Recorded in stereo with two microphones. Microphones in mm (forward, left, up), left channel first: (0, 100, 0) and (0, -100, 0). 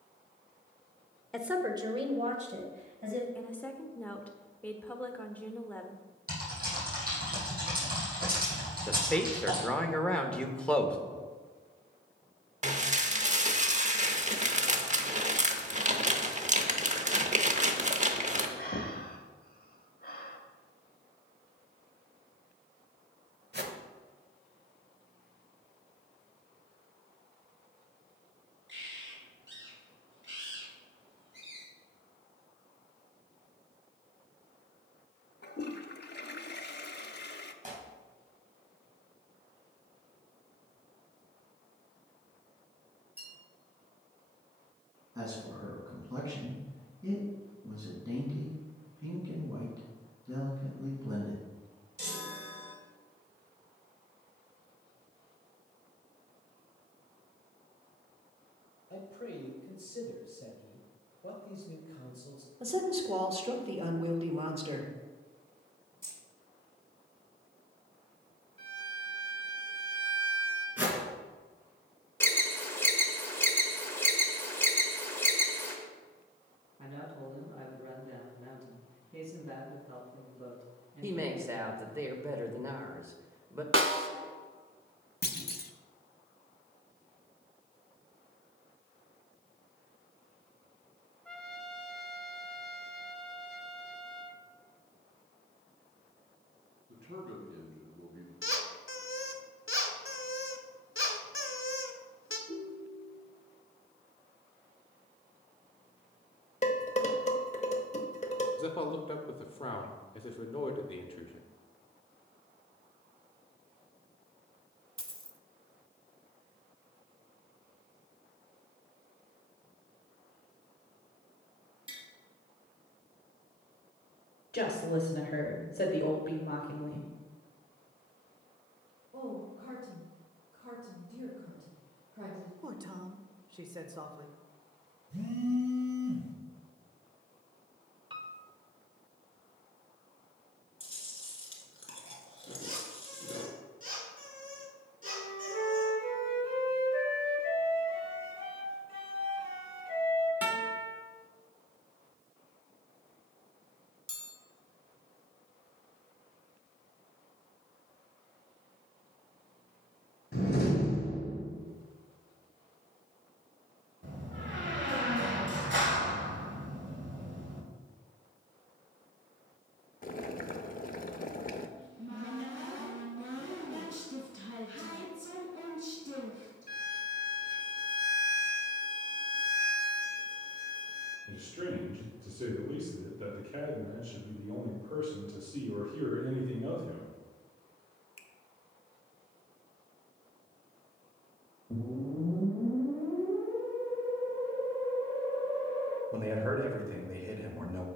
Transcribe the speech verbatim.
At supper, Jereen watched it, as if in a second note made public on June eleventh. The fates are drawing around you close. As for her complexion, it was a dainty pink and white, delicately blended. I pray you consider, said he, what these new councils... A sudden squall struck the unwieldy monster. He makes out that they are better than ours, but... The turbine engine will be... Zeppa looked up with a frown, as if annoyed at the intrusion. Just listen to her, said the old bee mockingly. Oh, Carton, Carton, dear Carton, cried the... Poor Tom, she said softly. It's strange, to say the least of it, that the Cadman should be the only person to see or hear anything of him. When they had heard everything, they hid him where no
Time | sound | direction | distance
1.3 | a woman speaking | centre (ahead or behind) | 0.9 m
3.4 | a woman speaking | 10° left (ahead or behind) | 0.8 m
6.3 | typing on a keyboard | 45° right (ahead or behind) | 4 m
8.9 | a man speaking | 5° left (ahead or behind) | 0.8 m
12.6 | dishes clattering | 35° right (ahead or behind) | 0.7 m
18.6 | breathing | 45° left (ahead or behind) | 0.9 m
23.5 | a whoosh | 55° right (ahead or behind) | 1.0 m
28.7 | a bird | 70° right (ahead or behind) | 4 m
35.4 | a toilet flushing | 55° left (ahead or behind) | 0.6 m
37.6 | tearing paper | 40° right (ahead or behind) | 3.5 m
43.2 | a bell | 45° right (ahead or behind) | 1.9 m
45.1 | a man speaking | 20° right (ahead or behind) | 3.5 m
52.0 | a chime | 60° right (ahead or behind) | 2.5 m
58.9 | a man speaking | 45° left (ahead or behind) | 1.6 m
62.6 | a man speaking | 30° right (ahead or behind) | 1.2 m
66.0 | keys jangling | 15° left (ahead or behind) | 2 m
68.6 | a violin | 30° right (ahead or behind) | 2 m
70.8 | a whoosh | 10° right (ahead or behind) | 2.5 m
72.2 | an alarm | 10° left (ahead or behind) | 1.0 m
76.8 | a man speaking | 35° right (ahead or behind) | 4 m
81.0 | a woman speaking | 15° right (ahead or behind) | 1.1 m
83.7 | a snare drum | 80° right | 0.8 m
85.2 | a clunk | 50° left (ahead or behind) | 0.7 m
91.2 | a trumpet | 5° left (ahead or behind) | 0.8 m
96.9 | a man speaking | 65° right (ahead or behind) | 2.5 m
98.4 | a squeak | 80° left | 1.0 m
102.5 | a ringtone | 35° right (ahead or behind) | 2.5 m
106.6 | dishes clattering | 35° left (ahead or behind) | 1.0 m
108.6 | a man speaking | 25° left (ahead or behind) | 0.8 m
115.0 | a dropped coin | 25° right (ahead or behind) | 0.8 m
121.9 | tapping | 25° right (ahead or behind) | 1.8 m
124.5 | a woman speaking | 50° left (ahead or behind) | 1.2 m
129.1 | a woman speaking | 50° right (ahead or behind) | 1.9 m
132.6 | a man speaking | 20° right (ahead or behind) | 0.9 m
135.1 | a phone buzzing | 60° right (ahead or behind) | 3 m
138.1 | a piano | 25° right (ahead or behind) | 0.6 m
140.8 | chewing | 30° left (ahead or behind) | 1.5 m
142.6 | a squeak | 40° right (ahead or behind) | 4 m
145.0 | a flute | 30° right (ahead or behind) | 3 m
150.4 | a guitar | 10° right (ahead or behind) | 1.6 m
154.1 | a chime | 25° right (ahead or behind) | 1.8 m
160.3 | a door slam | 50° left (ahead or behind) | 2 m
164.0 | a door slam | 65° right (ahead or behind) | 1.2 m
170.0 | boiling | 45° left (ahead or behind) | 0.6 m
171.8 | a cupboard door | 75° right (ahead or behind) | 2.5 m
176.7 | a violin | 45° left (ahead or behind) | 1.0 m
181.3 | a man speaking | 35° right (ahead or behind) | 1.5 m
188.2 | a finger snap | 30° left (ahead or behind) | 0.8 m
191.7 | a whoosh | 10° left (ahead or behind) | 2 m
196.1 | a man speaking | 15° right (ahead or behind) | 1.8 m